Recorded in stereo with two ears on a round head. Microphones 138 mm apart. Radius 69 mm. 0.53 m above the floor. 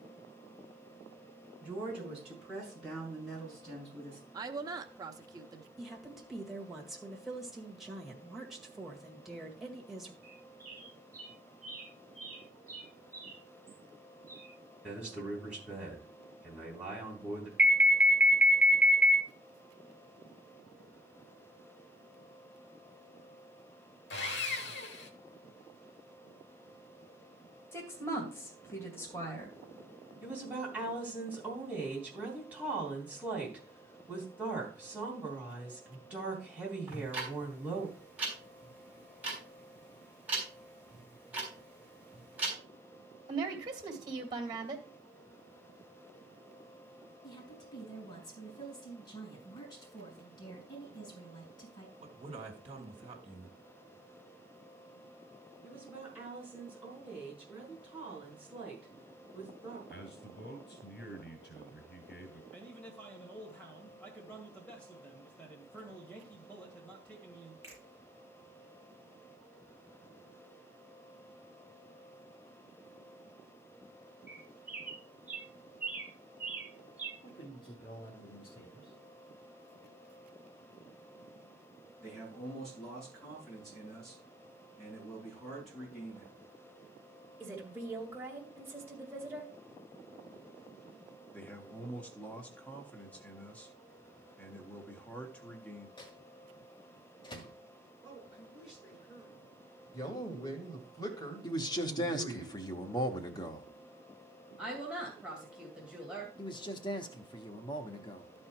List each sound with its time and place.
1.6 s a woman speaking: 10° right (ahead or behind), 6 m; by 4.2 s 10° left (ahead or behind), 5 m
4.3 s a woman speaking: 25° right (ahead or behind), 0.8 m
5.8 s a woman speaking: centre (ahead or behind), 1.8 m
10.2 s a bird: 15° right (ahead or behind), 7 m
14.8 s a man speaking: 5° right (ahead or behind), 4 m
17.6 s an alarm: 5° right (ahead or behind), 1.0 m
24.1 s sawing: 80° left, 1.3 m
27.7 s a woman speaking: 15° left (ahead or behind), 2 m
30.2 s a woman speaking: 10° right (ahead or behind), 3.5 m
36.9 s ticking: 10° right (ahead or behind), 4 m
43.3 s a woman speaking: 30° right (ahead or behind), 2.5 m
47.2 s a woman speaking: 25° left (ahead or behind), 5 m
52.0 s a man speaking: 35° right (ahead or behind), 2.5 m
55.6 s a woman speaking: 10° right (ahead or behind), 5 m
59.9 s a man speaking: 75° left (ahead or behind), 3 m
62.5 s a man speaking: 10° left (ahead or behind), 2 m
67.6 s a finger snap: 15° right (ahead or behind), 7 m
74.3 s a bird: 10° right (ahead or behind), 0.9 m
77.2 s a man speaking: 35° left (ahead or behind), 2 m
82.0 s a man speaking: 5° left (ahead or behind), 6.5 m
87.4 s a woman speaking: 15° right (ahead or behind), 2.5 m
91.3 s a man speaking: 10° left (ahead or behind), 1.2 m
96.0 s a microwave: 30° left (ahead or behind), 1.4 m
98.0 s a man speaking: centre (ahead or behind), 8 m
99.9 s a man speaking: 25° left (ahead or behind), 2 m
101.4 s a man speaking: 25° left (ahead or behind), 0.9 m
104.6 s a woman speaking: 5° right (ahead or behind), 2 m
106.4 s a man speaking: 30° left (ahead or behind), 0.8 m